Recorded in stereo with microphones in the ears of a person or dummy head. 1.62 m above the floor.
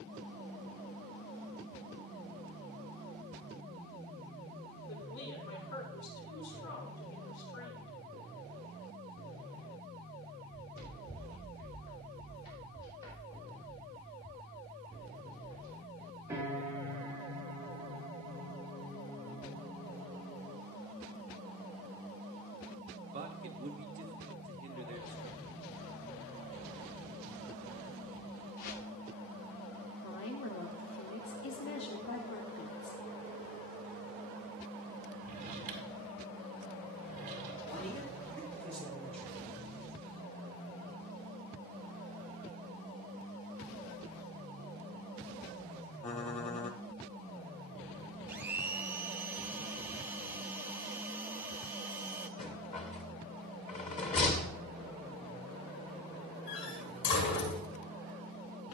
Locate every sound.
4.9 s a woman speaking: 65° left (ahead or behind), 5 m
10.5 s running footsteps: 55° left (ahead or behind), 6 m; by 16.2 s 25° right (ahead or behind), 5.5 m
16.3 s a piano: 15° right (ahead or behind), 5 m
23.1 s a man speaking: 40° right (ahead or behind), 0.7 m
28.6 s a whoosh: 50° left (ahead or behind), 0.8 m
30.0 s a woman speaking: 70° left (ahead or behind), 1.0 m
35.2 s a drawer: 45° right (ahead or behind), 2 m
37.6 s a man speaking: 10° left (ahead or behind), 6.5 m
46.0 s typing on a keyboard: 35° left (ahead or behind), 0.7 m
48.3 s a blender: 10° right (ahead or behind), 0.6 m
52.4 s a rattle: 30° left (ahead or behind), 0.8 m
56.5 s a door slam: 75° left (ahead or behind), 5 m